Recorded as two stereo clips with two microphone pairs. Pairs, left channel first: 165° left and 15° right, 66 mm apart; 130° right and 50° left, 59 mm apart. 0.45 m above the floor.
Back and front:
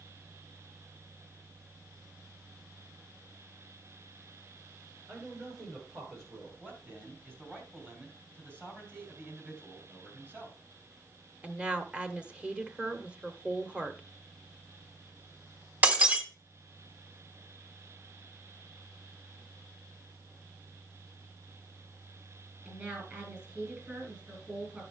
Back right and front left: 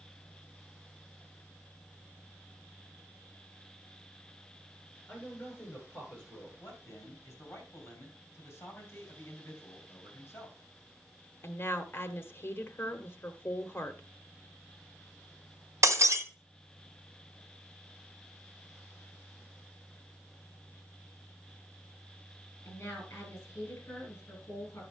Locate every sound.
5.1 s a man speaking: 65° right, 8 m
6.6 s a man speaking: 80° right, 3.5 m
11.4 s a woman speaking: 85° right, 1.2 m
15.8 s breaking glass: 45° left, 1.1 m
22.6 s a woman speaking: 80° right, 6 m